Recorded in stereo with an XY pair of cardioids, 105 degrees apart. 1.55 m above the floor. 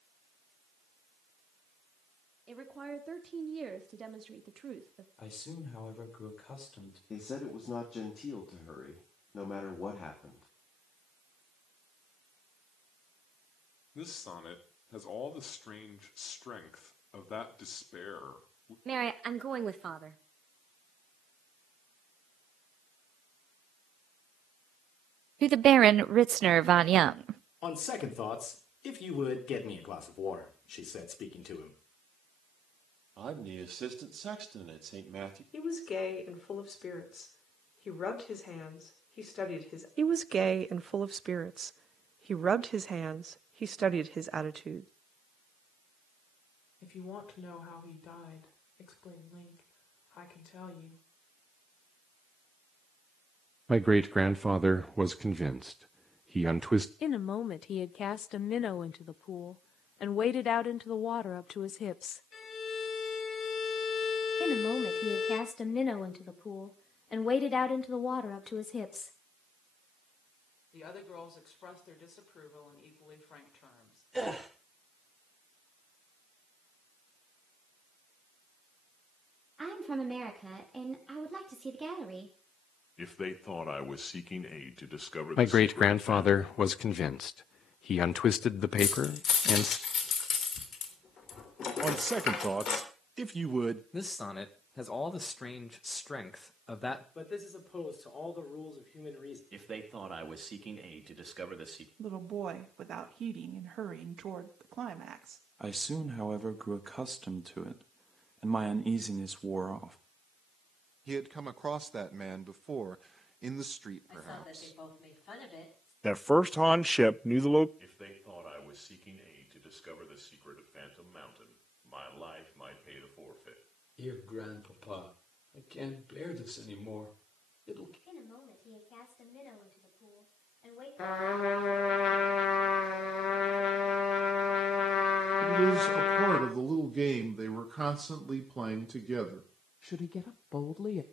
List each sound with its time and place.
2.5 s a woman speaking: 25° right, 4 m; by 5.1 s 60° right, 2.5 m
5.2 s a man speaking: 50° left, 7.5 m
7.1 s a man speaking: 45° left, 4 m
13.9 s a man speaking: 55° left, 3 m
18.9 s a woman speaking: 45° right, 1.7 m
25.4 s a woman speaking: 65° right, 0.6 m
27.6 s a man speaking: 70° left, 4 m
33.2 s a man speaking: 55° right, 4 m
35.5 s a woman speaking: 50° left, 5.5 m
40.0 s a woman speaking: 40° right, 0.9 m
46.8 s a woman speaking: 65° left, 5.5 m
53.7 s a man speaking: 10° right, 0.7 m
57.0 s a woman speaking: 60° left, 0.7 m
62.3 s a violin: 50° left, 3 m
64.4 s a woman speaking: 40° left, 2.5 m
70.7 s a woman speaking: 55° left, 5.5 m
74.1 s a gasp: 5° right, 6.5 m
79.6 s a woman speaking: 20° right, 3.5 m
83.0 s a man speaking: 40° left, 2 m
85.4 s a man speaking: 60° left, 0.7 m
88.8 s keys jangling: 55° left, 3.5 m
91.8 s a man speaking: 20° right, 1.6 m
93.9 s a man speaking: 30° left, 1.8 m
97.2 s a man speaking: 35° left, 5 m
99.5 s a man speaking: 35° right, 3.5 m
102.0 s a woman speaking: 55° right, 3 m
105.6 s a man speaking: 25° right, 2 m
111.1 s a man speaking: 35° right, 1.3 m
114.1 s a woman speaking: 55° left, 9 m
116.0 s a man speaking: straight ahead, 0.6 m
117.8 s a man speaking: 5° right, 7 m
124.0 s a man speaking: 35° left, 7 m
128.1 s a woman speaking: 65° left, 8.5 m
131.0 s a trumpet: 65° left, 5.5 m
135.4 s a man speaking: 25° right, 2.5 m
139.8 s a woman speaking: 45° left, 1.2 m